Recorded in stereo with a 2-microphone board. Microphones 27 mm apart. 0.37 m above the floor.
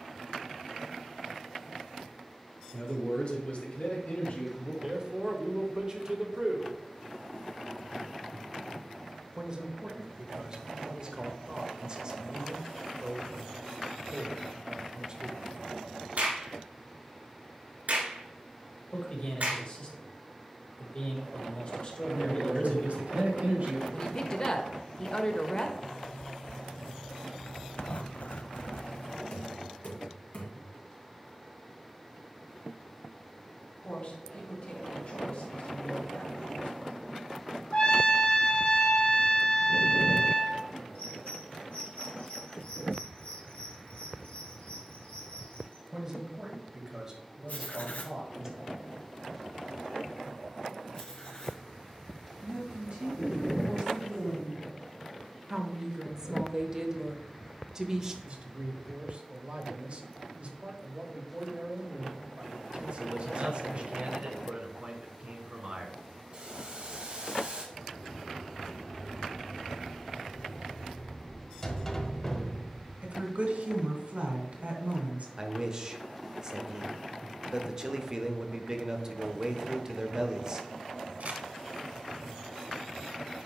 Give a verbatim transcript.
In other words, it was the kinetic energy of the Lord. Therefore, we will put you to the proof. Point is important because what is called thought is its movement over Book began as a system. The being of the most extraordinary words, it was the kinetic energy. He picked it up. He uttered a rep. Of course, people take their choices to do that. What is important because what is called thought is how meager and small they did look. To be this degree of force or liveliness is part of what we ordinarily do. So this message candidate for an appointment came from Ireland. If her good humor flagged at moments. I wish, said he, that the chilly feeling would be big enough to go way through to their bellies.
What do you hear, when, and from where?
2.7 s a man speaking: 35° left (ahead or behind), 1.3 m; by 4.7 s 65° left (ahead or behind), 3 m
4.8 s a man speaking: 25° right (ahead or behind), 1.2 m
9.3 s a man speaking: 30° right (ahead or behind), 1.1 m
16.2 s a crack: 70° right (ahead or behind), 2.5 m
18.9 s a man speaking: 45° left (ahead or behind), 1.9 m
22.1 s a man speaking: 60° right (ahead or behind), 3 m
23.9 s a woman speaking: 30° left (ahead or behind), 0.9 m
25.8 s a zipper: 70° left (ahead or behind), 0.6 m
29.3 s knocking: 65° left (ahead or behind), 2.5 m
33.8 s a woman speaking: 65° left (ahead or behind), 3 m
37.7 s a trumpet: 55° left (ahead or behind), 1.3 m
41.0 s a bird: 65° left (ahead or behind), 1.6 m
45.9 s a man speaking: 20° right (ahead or behind), 2.5 m
47.5 s writing: 65° left (ahead or behind), 1.1 m
50.9 s writing: 30° left (ahead or behind), 3 m
52.4 s a woman speaking: 45° right (ahead or behind), 2.5 m
55.5 s a woman speaking: 20° right (ahead or behind), 1.0 m
58.2 s a man speaking: 45° right (ahead or behind), 1.3 m
63.0 s a man speaking: 40° right (ahead or behind), 1.6 m
66.3 s boiling: 40° right (ahead or behind), 1.9 m
67.7 s a sliding door: 25° left (ahead or behind), 1.1 m
73.0 s a woman speaking: 55° right (ahead or behind), 1.6 m
75.4 s a man speaking: 20° right (ahead or behind), 0.8 m
81.2 s crumpling: 65° right (ahead or behind), 1.1 m